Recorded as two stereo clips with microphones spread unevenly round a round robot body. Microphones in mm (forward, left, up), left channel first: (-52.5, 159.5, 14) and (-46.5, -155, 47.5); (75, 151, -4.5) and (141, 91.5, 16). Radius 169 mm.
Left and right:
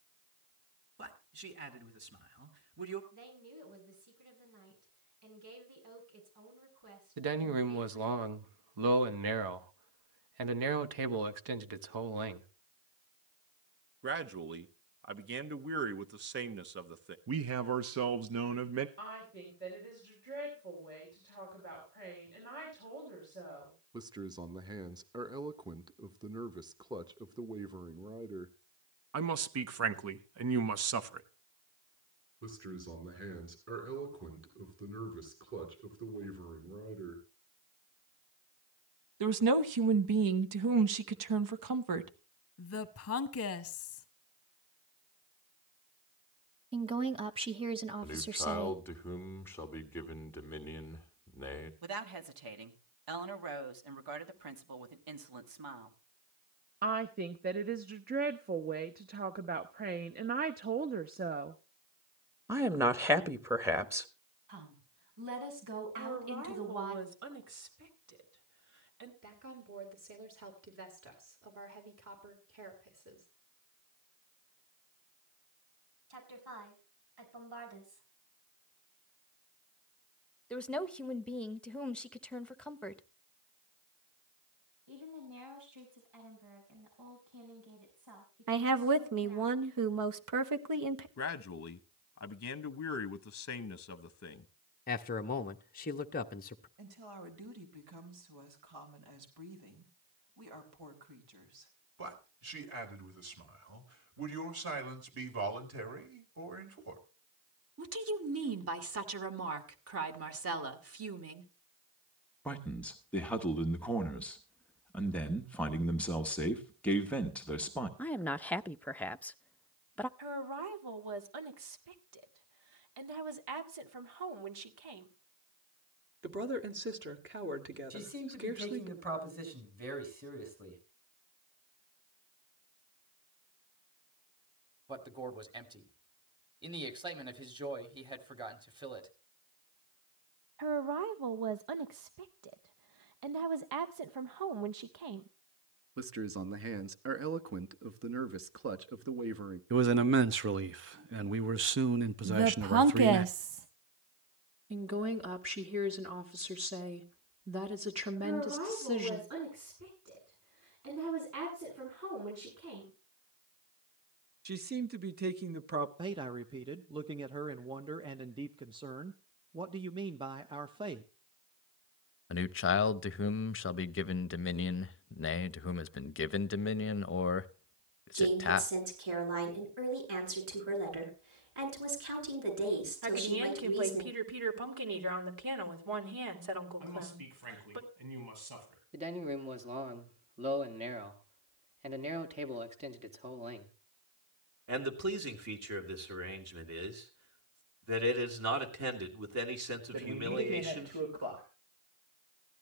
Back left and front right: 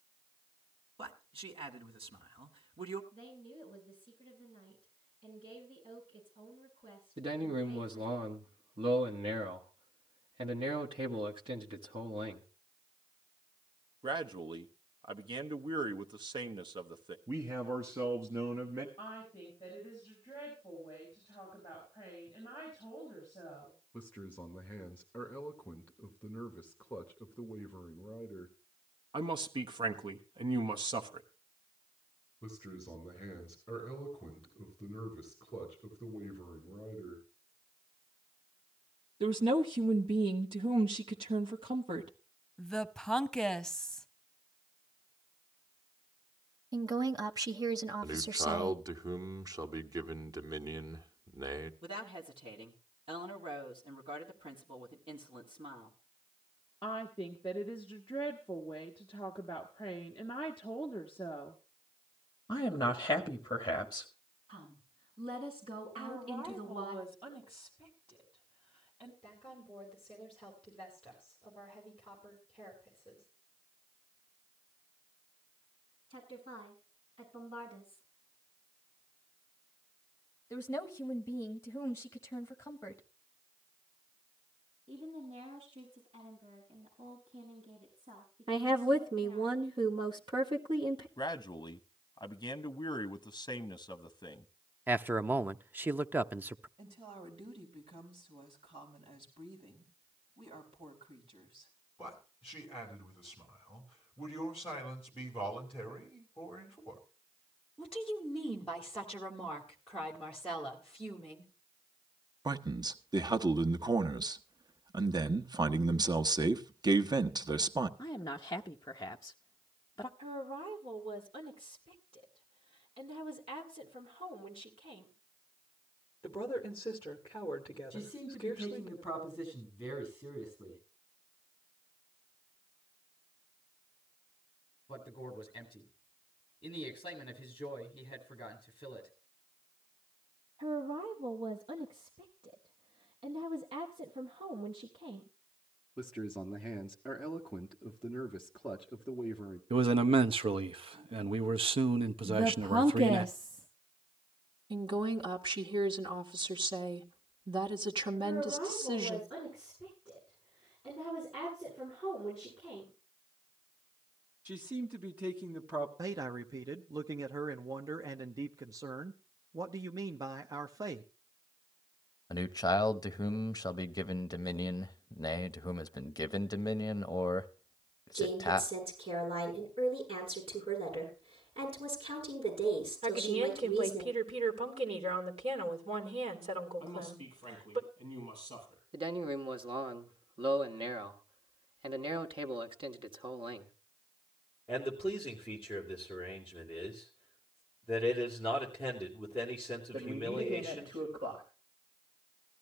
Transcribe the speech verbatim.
But, she added with a smile, would your... They knew it was the secret of the night, and gave the oak its own request. The dining room was long, low and narrow, and a narrow table extended its whole length. Gradually, I began to weary with the sameness of the thing. We have ourselves known of many... I think that it is a dreadful way to talk about praying, and I told her so. Blisters on the hands are eloquent of the nervous clutch of the wavering rider. I must speak frankly, and you must suffer it. Blisters on the hands are eloquent of the nervous clutch of the wavering rider. There was no human being to whom she could turn for comfort. The punkus. In going up, she hears an officer say, "A new child to whom shall be given dominion, nay." Without hesitating, Eleanor rose and regarded the principal with an insolent smile. I think that it is a dreadful way to talk about praying, and I told her so. I am not happy, perhaps. Come, let us go out Our into the wild. Was unexpected. And back on board, the sailors helped divest us of our heavy copper carapaces. Chapter five. At Bombardas. There was no human being to whom she could turn for comfort. Even the narrow streets of Edinburgh and the old Canongate itself. I have with me one who most perfectly imp- Gradually, I began to weary with the sameness of the thing. After a moment, she looked up and surprised. Until our duty becomes to us common as breathing, we are poor creatures. But, she added with a smile, would your silence be voluntary or informed? What do you mean by such a remark? Cried Marcella, fuming. Frightened, they huddled in the corners, and then, finding themselves safe, gave vent to their spite. I am not happy, perhaps, but I- Her arrival was unexpected, and I was absent from home when she came. The brother and sister cowered together. She seemed to be taking the proposition very seriously. But the gourd was empty. In the excitement of his joy, he had forgotten to fill it. Her arrival was unexpected, and I was absent from home when she came. Blisters on the hands are eloquent of the nervous clutch of the wavering. It was an immense relief, and we were soon in possession of our three nets. In going up, she hears an officer say, "That is a tremendous Her decision." Was unexpected, and I was absent from home when she came. She seemed to be taking the prop. Fate, I repeated, looking at her in wonder and in deep concern. What do you mean by our fate? A new child to whom shall be given dominion, nay, to whom has been given dominion, or is Jane it ta- had sent Caroline an early answer to her letter, and was counting the days till she might can play Peter Peter Pumpkin Eater on the piano with one hand, said Uncle Clem. I must speak frankly, but and you must suffer. The dining room was long, low and narrow, and a narrow table extended its whole length. And the pleasing feature of this arrangement is that it is not attended with any sense of humiliation. We meet again at two o'clock.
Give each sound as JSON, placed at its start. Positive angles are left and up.
{"t": 1.0, "sound": "a man speaking", "azimuth_deg": -30, "distance_m": 2.5}
{"t": 3.1, "sound": "a woman speaking", "azimuth_deg": -100, "distance_m": 9.0}
{"t": 7.2, "sound": "a man speaking", "azimuth_deg": -90, "distance_m": 1.3}
{"t": 14.0, "sound": "a man speaking", "azimuth_deg": -45, "distance_m": 0.9}
{"t": 17.3, "sound": "a man speaking", "azimuth_deg": -110, "distance_m": 0.8}
{"t": 19.0, "sound": "a woman speaking", "azimuth_deg": -145, "distance_m": 6.0}
{"t": 23.9, "sound": "a man speaking", "azimuth_deg": -170, "distance_m": 1.2}
{"t": 29.1, "sound": "a man speaking", "azimuth_deg": -65, "distance_m": 1.0}
{"t": 32.4, "sound": "a man speaking", "azimuth_deg": -140, "distance_m": 8.5}
{"t": 39.2, "sound": "a woman speaking", "azimuth_deg": -75, "distance_m": 1.1}
{"t": 42.6, "sound": "a woman speaking", "azimuth_deg": 65, "distance_m": 1.0}
{"t": 46.7, "sound": "a woman speaking", "azimuth_deg": -20, "distance_m": 0.9}
{"t": 48.0, "sound": "a man speaking", "azimuth_deg": 10, "distance_m": 1.5}
{"t": 51.8, "sound": "a woman speaking", "azimuth_deg": -90, "distance_m": 2.0}
{"t": 56.8, "sound": "a woman speaking", "azimuth_deg": -155, "distance_m": 0.8}
{"t": 62.5, "sound": "a woman speaking", "azimuth_deg": -175, "distance_m": 1.3}
{"t": 64.5, "sound": "a woman speaking", "azimuth_deg": -85, "distance_m": 8.0}
{"t": 66.0, "sound": "a woman speaking", "azimuth_deg": -125, "distance_m": 4.0}
{"t": 69.2, "sound": "a woman speaking", "azimuth_deg": -135, "distance_m": 4.0}
{"t": 76.1, "sound": "a woman speaking", "azimuth_deg": -90, "distance_m": 7.5}
{"t": 80.5, "sound": "a woman speaking", "azimuth_deg": 170, "distance_m": 1.2}
{"t": 84.9, "sound": "a woman speaking", "azimuth_deg": -80, "distance_m": 5.5}
{"t": 88.5, "sound": "a woman speaking", "azimuth_deg": -90, "distance_m": 1.4}
{"t": 91.2, "sound": "a man speaking", "azimuth_deg": 125, "distance_m": 0.8}
{"t": 94.9, "sound": "a man speaking", "azimuth_deg": 35, "distance_m": 0.7}
{"t": 96.8, "sound": "a woman speaking", "azimuth_deg": -70, "distance_m": 4.0}
{"t": 102.0, "sound": "a man speaking", "azimuth_deg": -135, "distance_m": 4.0}
{"t": 107.8, "sound": "a woman speaking", "azimuth_deg": -135, "distance_m": 2.5}
{"t": 112.5, "sound": "a man speaking", "azimuth_deg": 5, "distance_m": 1.1}
{"t": 118.0, "sound": "a woman speaking", "azimuth_deg": 170, "distance_m": 0.5}
{"t": 120.2, "sound": "a woman speaking", "azimuth_deg": -90, "distance_m": 2.0}
{"t": 126.2, "sound": "a woman speaking", "azimuth_deg": -145, "distance_m": 2.5}
{"t": 127.9, "sound": "a man speaking", "azimuth_deg": -150, "distance_m": 6.5}
{"t": 134.9, "sound": "a man speaking", "azimuth_deg": -165, "distance_m": 2.5}
{"t": 140.6, "sound": "a woman speaking", "azimuth_deg": -85, "distance_m": 0.7}
{"t": 146.0, "sound": "a man speaking", "azimuth_deg": -140, "distance_m": 1.1}
{"t": 149.7, "sound": "a man speaking", "azimuth_deg": -35, "distance_m": 0.7}
{"t": 152.2, "sound": "a woman speaking", "azimuth_deg": -80, "distance_m": 0.7}
{"t": 154.7, "sound": "a woman speaking", "azimuth_deg": -15, "distance_m": 1.6}
{"t": 158.2, "sound": "a woman speaking", "azimuth_deg": -130, "distance_m": 8.5}
{"t": 164.4, "sound": "a man speaking", "azimuth_deg": -125, "distance_m": 1.1}
{"t": 166.0, "sound": "a man speaking", "azimuth_deg": -20, "distance_m": 0.6}
{"t": 172.3, "sound": "a man speaking", "azimuth_deg": 130, "distance_m": 0.7}
{"t": 178.1, "sound": "a woman speaking", "azimuth_deg": -75, "distance_m": 9.5}
{"t": 183.0, "sound": "a woman speaking", "azimuth_deg": -55, "distance_m": 3.0}
{"t": 186.8, "sound": "a man speaking", "azimuth_deg": -60, "distance_m": 8.5}
{"t": 188.9, "sound": "a man speaking", "azimuth_deg": -15, "distance_m": 1.6}
{"t": 194.7, "sound": "a man speaking", "azimuth_deg": -130, "distance_m": 3.0}
{"t": 199.9, "sound": "a man speaking", "azimuth_deg": -75, "distance_m": 4.0}